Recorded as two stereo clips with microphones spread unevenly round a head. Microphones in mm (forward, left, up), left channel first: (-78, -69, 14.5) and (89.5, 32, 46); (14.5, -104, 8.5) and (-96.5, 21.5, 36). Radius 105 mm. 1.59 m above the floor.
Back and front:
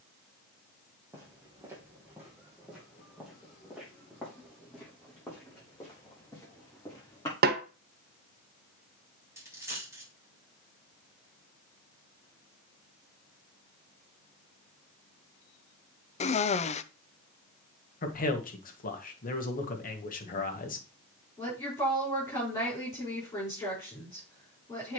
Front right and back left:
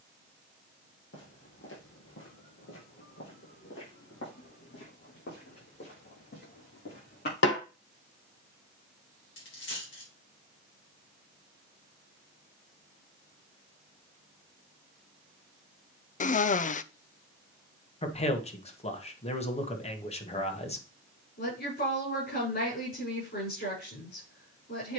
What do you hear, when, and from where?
1.1 s footsteps: 40° right, 4 m; by 7.3 s 75° right, 6 m
7.4 s a snare drum: 5° right, 0.8 m
9.4 s a dropped coin: 45° right, 4 m
16.2 s a cough: 90° right, 0.6 m
18.0 s a man speaking: 100° right, 1.6 m
21.4 s a woman speaking: 75° right, 5.5 m